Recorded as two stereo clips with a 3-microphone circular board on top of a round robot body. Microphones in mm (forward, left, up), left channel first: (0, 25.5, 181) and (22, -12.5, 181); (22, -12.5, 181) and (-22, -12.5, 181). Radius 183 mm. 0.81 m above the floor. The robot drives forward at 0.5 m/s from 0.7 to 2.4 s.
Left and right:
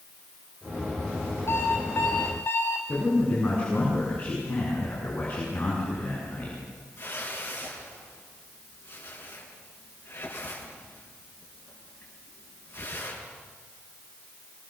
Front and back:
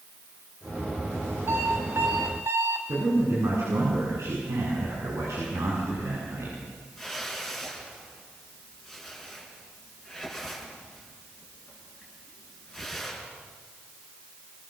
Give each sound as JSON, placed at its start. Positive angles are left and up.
{"t": 1.5, "sound": "an alarm clock", "azimuth_deg": 155, "distance_m": 2.5}
{"t": 2.9, "sound": "a man speaking", "azimuth_deg": 175, "distance_m": 9.0}
{"t": 7.0, "sound": "a whoosh", "azimuth_deg": 90, "distance_m": 6.5}